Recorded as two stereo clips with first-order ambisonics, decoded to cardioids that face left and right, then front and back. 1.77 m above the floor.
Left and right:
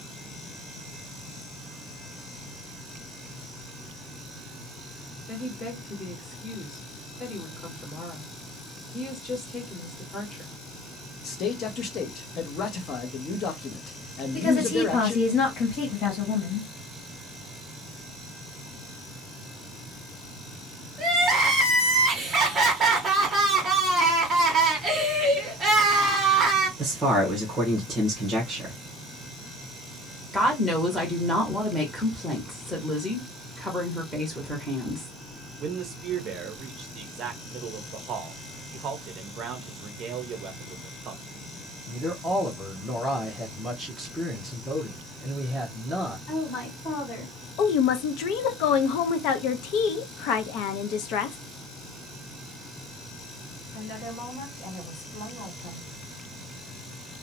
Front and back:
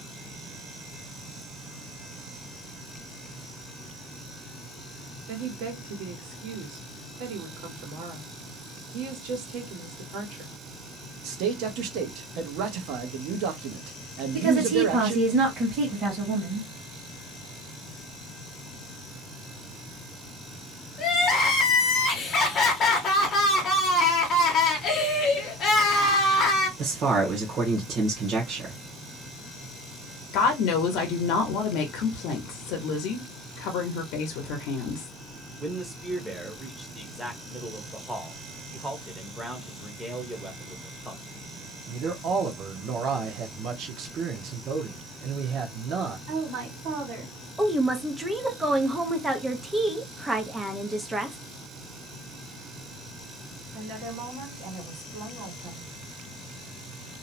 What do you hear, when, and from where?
5.3 s a woman speaking: 160° left, 1.2 m
11.2 s a man speaking: 145° left, 0.7 m
14.3 s a woman speaking: 120° left, 1.3 m
21.0 s crying: 35° right, 0.8 m
26.8 s a man speaking: 155° right, 0.8 m
30.3 s a woman speaking: 5° right, 0.8 m
35.6 s a man speaking: 95° right, 0.6 m
41.9 s a man speaking: straight behind, 0.6 m
46.3 s a woman speaking: 145° left, 1.5 m
47.6 s a woman speaking: 95° left, 0.6 m
53.7 s a woman speaking: 135° left, 1.5 m